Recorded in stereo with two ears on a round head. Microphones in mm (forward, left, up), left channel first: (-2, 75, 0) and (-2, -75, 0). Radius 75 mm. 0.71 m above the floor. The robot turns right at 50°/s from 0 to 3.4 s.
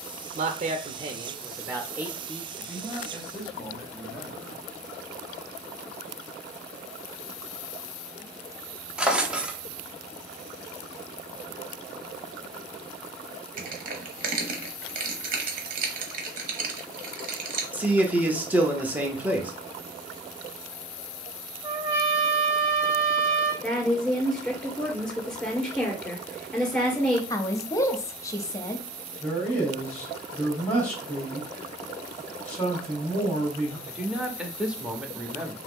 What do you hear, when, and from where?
0.3 s a man speaking: 95° right, 0.6 m; by 2.5 s 10° left, 0.6 m
2.6 s a man speaking: 35° right, 3 m; by 4.6 s 5° left, 3 m
9.0 s a drawer: 5° right (ahead or behind), 0.6 m
13.6 s crushing: 55° right (ahead or behind), 1.0 m
17.7 s a man speaking: 10° right (ahead or behind), 0.8 m
21.6 s a trumpet: 20° right (ahead or behind), 3.5 m
23.6 s a woman speaking: centre (ahead or behind), 1.9 m
27.3 s a woman speaking: 20° left (ahead or behind), 0.7 m
29.2 s a man speaking: 10° left (ahead or behind), 2.5 m
33.9 s a man speaking: 5° right (ahead or behind), 0.7 m